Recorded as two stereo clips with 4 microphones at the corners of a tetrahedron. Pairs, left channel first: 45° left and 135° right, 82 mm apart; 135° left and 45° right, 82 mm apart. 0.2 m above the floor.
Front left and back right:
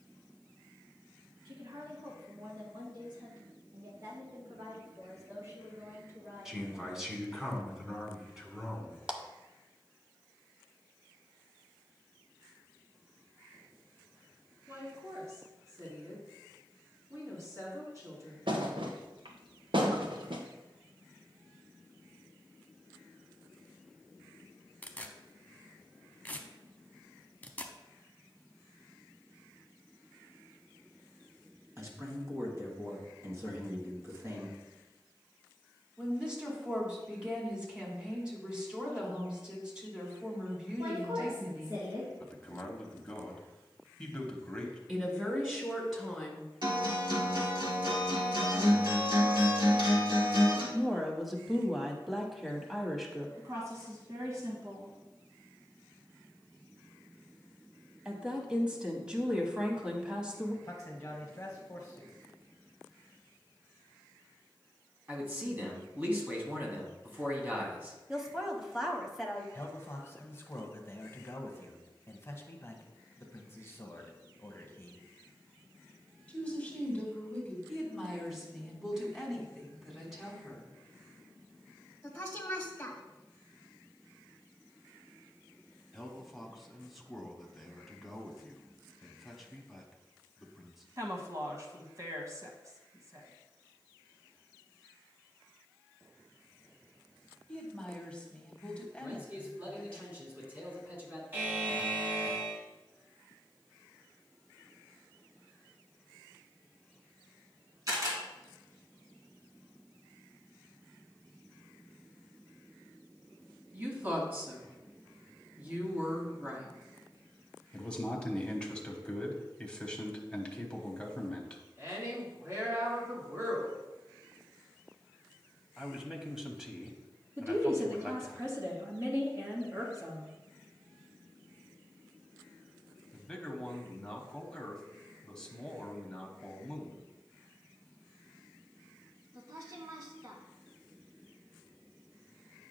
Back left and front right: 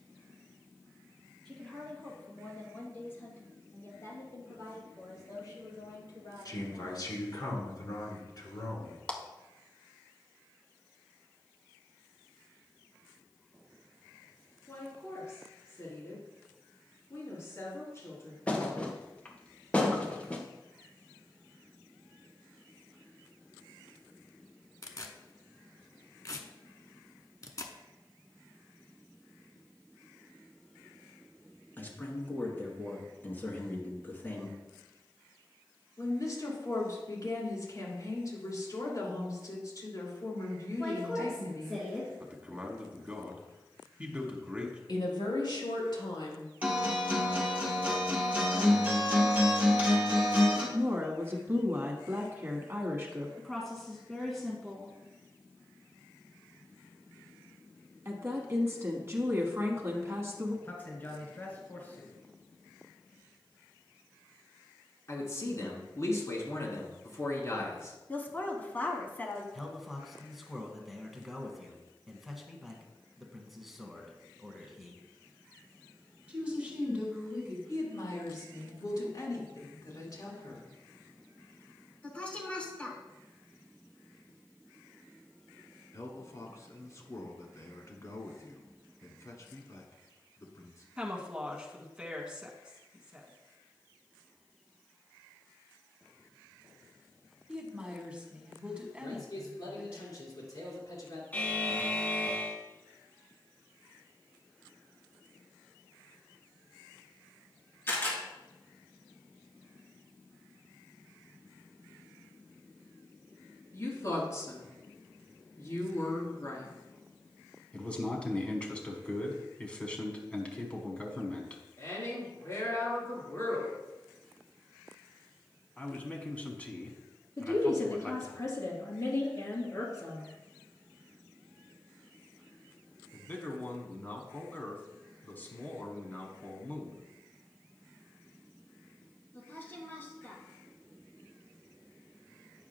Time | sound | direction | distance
1.4 | a woman speaking | 140° right | 2.5 m
6.5 | a man speaking | 145° left | 1.8 m
9.1 | a clap | 175° left | 0.8 m
14.7 | a woman speaking | straight behind | 3 m
18.5 | a thud | 150° right | 1.6 m
24.8 | tearing paper | 110° left | 0.7 m
31.8 | a man speaking | 170° right | 1.9 m
36.0 | a woman speaking | 150° left | 2.5 m
40.8 | a woman speaking | 135° right | 2.5 m
42.2 | a man speaking | 15° right | 1.0 m
44.9 | a woman speaking | 140° left | 2.5 m
46.6 | a guitar | 120° right | 2.5 m
50.7 | a woman speaking | 45° right | 1.1 m
53.4 | a woman speaking | 135° right | 1.6 m
58.0 | a woman speaking | 65° right | 1.2 m
60.6 | a man speaking | 95° left | 1.2 m
65.1 | a man speaking | 165° left | 1.7 m
68.1 | a woman speaking | 150° left | 1.0 m
69.5 | a man speaking | 40° left | 1.1 m
76.3 | a woman speaking | straight ahead | 1.7 m
77.7 | a woman speaking | 140° left | 2 m
82.0 | a woman speaking | 80° left | 1.3 m
85.9 | a man speaking | 140° left | 1.2 m
91.0 | a woman speaking | 120° right | 1.3 m
97.5 | a woman speaking | 5° right | 1.2 m
99.0 | a man speaking | 160° left | 3 m
101.3 | a buzzer | 175° right | 1.5 m
107.9 | a camera shutter | 165° right | 2.5 m
113.7 | a woman speaking | 165° left | 2 m
117.7 | a man speaking | 95° left | 1.1 m
121.8 | a woman speaking | straight behind | 3 m
125.8 | a man speaking | 155° left | 1.0 m
127.4 | a woman speaking | 175° left | 2.5 m
133.1 | a man speaking | 115° left | 1.1 m
139.3 | a woman speaking | 165° right | 2.0 m